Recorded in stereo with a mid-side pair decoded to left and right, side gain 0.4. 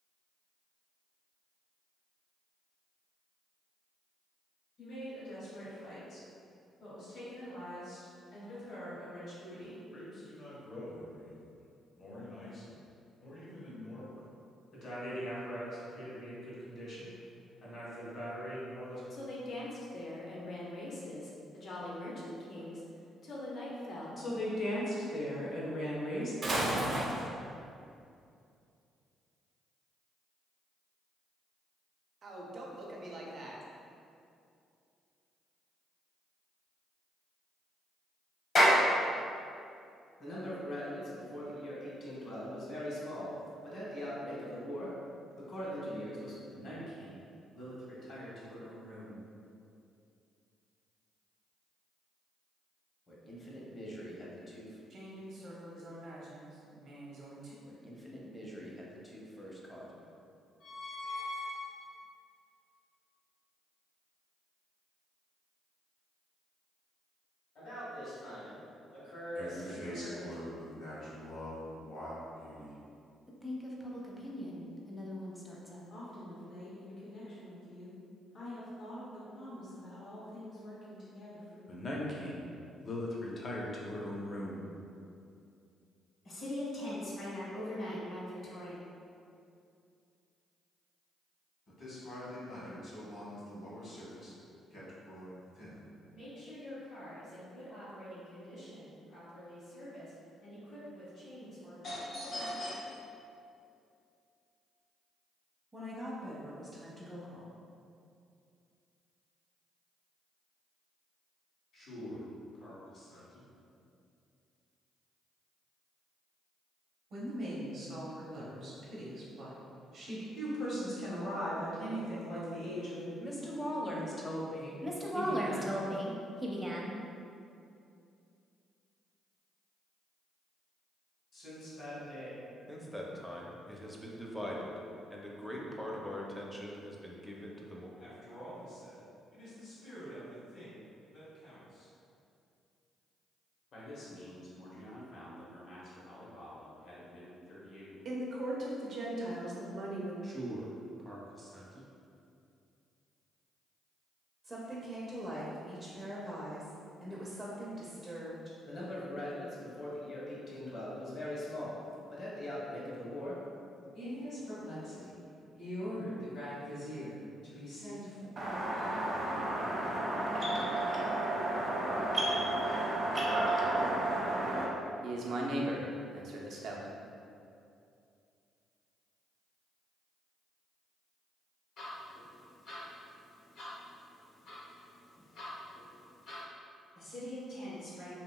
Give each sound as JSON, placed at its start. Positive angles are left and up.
{"t": 4.8, "sound": "a woman speaking", "azimuth_deg": 65, "distance_m": 1.7}
{"t": 9.9, "sound": "a man speaking", "azimuth_deg": 45, "distance_m": 0.8}
{"t": 14.7, "sound": "a man speaking", "azimuth_deg": 60, "distance_m": 1.3}
{"t": 19.1, "sound": "a woman speaking", "azimuth_deg": 60, "distance_m": 0.8}
{"t": 24.2, "sound": "a woman speaking", "azimuth_deg": 60, "distance_m": 0.9}
{"t": 26.4, "sound": "an explosion", "azimuth_deg": -50, "distance_m": 0.7}
{"t": 32.2, "sound": "a man speaking", "azimuth_deg": -50, "distance_m": 0.6}
{"t": 38.5, "sound": "a clap", "azimuth_deg": 55, "distance_m": 1.0}
{"t": 40.2, "sound": "a man speaking", "azimuth_deg": 55, "distance_m": 1.2}
{"t": 46.5, "sound": "a man speaking", "azimuth_deg": 70, "distance_m": 1.4}
{"t": 53.1, "sound": "a man speaking", "azimuth_deg": 40, "distance_m": 0.8}
{"t": 54.9, "sound": "a man speaking", "azimuth_deg": -60, "distance_m": 0.9}
{"t": 57.6, "sound": "a man speaking", "azimuth_deg": 0, "distance_m": 0.6}
{"t": 60.6, "sound": "a squeak", "azimuth_deg": 60, "distance_m": 1.7}
{"t": 67.5, "sound": "a man speaking", "azimuth_deg": 70, "distance_m": 1.4}
{"t": 69.3, "sound": "a man speaking", "azimuth_deg": 70, "distance_m": 1.4}
{"t": 73.3, "sound": "a woman speaking", "azimuth_deg": 15, "distance_m": 0.7}
{"t": 75.9, "sound": "a woman speaking", "azimuth_deg": 50, "distance_m": 0.7}
{"t": 81.7, "sound": "a man speaking", "azimuth_deg": 40, "distance_m": 0.6}
{"t": 86.2, "sound": "a woman speaking", "azimuth_deg": 55, "distance_m": 1.2}
{"t": 91.7, "sound": "a man speaking", "azimuth_deg": 60, "distance_m": 1.3}
{"t": 96.1, "sound": "a woman speaking", "azimuth_deg": 60, "distance_m": 1.4}
{"t": 101.8, "sound": "a doorbell", "azimuth_deg": 60, "distance_m": 1.7}
{"t": 105.7, "sound": "a woman speaking", "azimuth_deg": -20, "distance_m": 0.7}
{"t": 111.7, "sound": "a man speaking", "azimuth_deg": 60, "distance_m": 1.4}
{"t": 117.1, "sound": "a woman speaking", "azimuth_deg": -65, "distance_m": 0.9}
{"t": 120.3, "sound": "a woman speaking", "azimuth_deg": 65, "distance_m": 1.3}
{"t": 123.2, "sound": "a woman speaking", "azimuth_deg": 30, "distance_m": 0.7}
{"t": 124.8, "sound": "a woman speaking", "azimuth_deg": -10, "distance_m": 0.6}
{"t": 131.3, "sound": "a man speaking", "azimuth_deg": 65, "distance_m": 1.5}
{"t": 132.7, "sound": "a man speaking", "azimuth_deg": 5, "distance_m": 0.5}
{"t": 138.0, "sound": "a man speaking", "azimuth_deg": 65, "distance_m": 1.4}
{"t": 143.7, "sound": "a man speaking", "azimuth_deg": 60, "distance_m": 0.9}
{"t": 148.1, "sound": "a woman speaking", "azimuth_deg": -65, "distance_m": 0.7}
{"t": 150.2, "sound": "a man speaking", "azimuth_deg": -25, "distance_m": 0.7}
{"t": 154.4, "sound": "a woman speaking", "azimuth_deg": -15, "distance_m": 0.5}
{"t": 158.7, "sound": "a man speaking", "azimuth_deg": 55, "distance_m": 1.0}
{"t": 163.9, "sound": "a woman speaking", "azimuth_deg": 65, "distance_m": 1.4}
{"t": 168.4, "sound": "a doorbell", "azimuth_deg": -45, "distance_m": 0.7}
{"t": 175.0, "sound": "a man speaking", "azimuth_deg": -70, "distance_m": 0.5}
{"t": 181.8, "sound": "ticking", "azimuth_deg": 70, "distance_m": 0.9}
{"t": 186.9, "sound": "a woman speaking", "azimuth_deg": 70, "distance_m": 1.1}